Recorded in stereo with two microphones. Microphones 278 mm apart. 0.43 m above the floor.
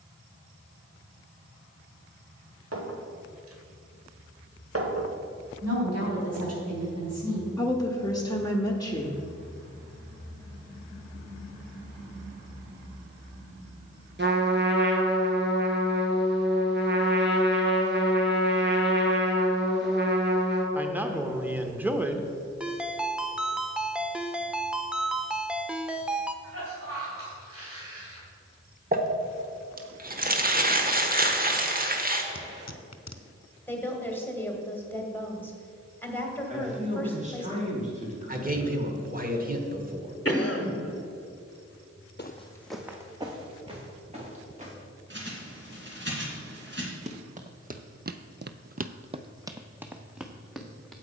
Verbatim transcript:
No, doubt that this actually thing had been seen. How about the first time I met you? I not only enjoyed, They built their city over those dead bones. And after I her, the feel this person is placed strange to I gave him a quiet hint before.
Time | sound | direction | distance
2.7 | a clink | 55° right (ahead or behind) | 1.2 m
5.6 | a woman speaking | 65° right (ahead or behind) | 4 m
7.6 | a woman speaking | 15° left (ahead or behind) | 1.0 m
14.2 | a trumpet | 40° right (ahead or behind) | 1.7 m
20.8 | a man speaking | 5° right (ahead or behind) | 0.8 m
22.6 | a ringtone | 5° right (ahead or behind) | 0.6 m
26.4 | a cough | 55° right (ahead or behind) | 2.5 m
28.9 | crumpling | 30° right (ahead or behind) | 1.0 m
32.4 | tearing paper | 70° left (ahead or behind) | 0.7 m
33.7 | a woman speaking | 5° left (ahead or behind) | 1.8 m
36.5 | a man speaking | 25° right (ahead or behind) | 4 m
38.3 | a man speaking | 30° right (ahead or behind) | 1.3 m
40.2 | a cough | 40° left (ahead or behind) | 1.1 m
42.2 | footsteps | 40° left (ahead or behind) | 0.7 m
45.1 | a bird | 40° right (ahead or behind) | 2.5 m
47.1 | running footsteps | 25° right (ahead or behind) | 1.2 m